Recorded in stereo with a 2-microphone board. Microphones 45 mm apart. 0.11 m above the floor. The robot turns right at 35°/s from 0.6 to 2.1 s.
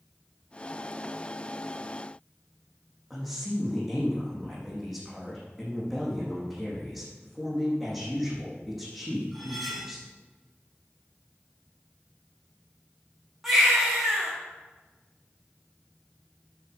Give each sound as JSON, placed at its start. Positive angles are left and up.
{"t": 3.1, "sound": "a woman speaking", "side_deg": 0, "distance_m": 5.0}
{"t": 9.3, "sound": "cutlery clinking", "side_deg": 0, "distance_m": 2.5}
{"t": 13.4, "sound": "a baby crying", "side_deg": -5, "distance_m": 4.5}